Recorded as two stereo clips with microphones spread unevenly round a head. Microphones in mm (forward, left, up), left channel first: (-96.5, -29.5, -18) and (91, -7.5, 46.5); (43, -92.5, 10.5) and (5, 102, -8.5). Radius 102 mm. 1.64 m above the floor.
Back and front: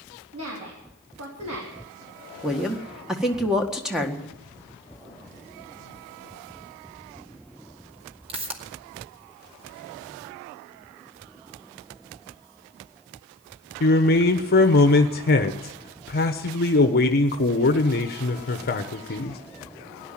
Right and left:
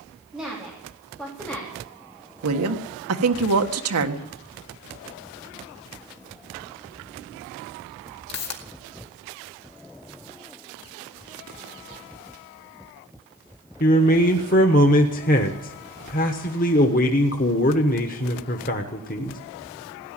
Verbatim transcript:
Now then, what's the matter? William, I think you ought to turn. She remained for a moment tense, passively awaiting coordination of her faculties.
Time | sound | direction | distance
0.3 | a woman speaking | 15° left | 4 m
2.4 | a woman speaking | 95° left | 1.6 m
8.3 | a pop | 45° right | 2.5 m
13.8 | a man speaking | 130° right | 1.1 m